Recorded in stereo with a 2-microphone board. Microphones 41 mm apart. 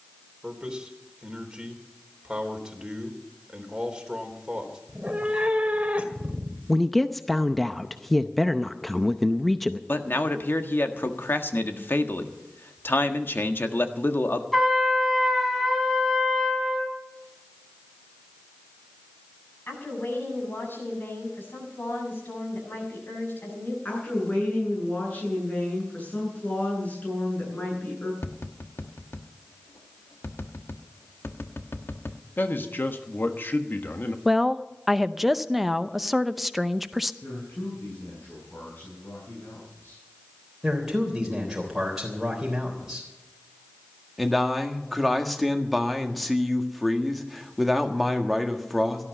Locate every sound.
0.4 s a man speaking: 15° right (ahead or behind), 3.5 m
4.9 s a cat meowing: 30° right (ahead or behind), 1.8 m
6.7 s a woman speaking: centre (ahead or behind), 0.6 m
9.9 s a man speaking: 60° left (ahead or behind), 1.5 m
14.5 s a trumpet: centre (ahead or behind), 3.5 m
19.7 s a woman speaking: 60° left (ahead or behind), 8 m
23.9 s a woman speaking: 35° left (ahead or behind), 9 m
28.2 s tapping: 75° left (ahead or behind), 1.1 m
32.4 s a man speaking: 55° left (ahead or behind), 1.5 m
34.2 s a woman speaking: 5° right (ahead or behind), 0.7 m
37.2 s a man speaking: 55° left (ahead or behind), 8.5 m
40.6 s a man speaking: 10° right (ahead or behind), 3.5 m
44.2 s a man speaking: centre (ahead or behind), 1.7 m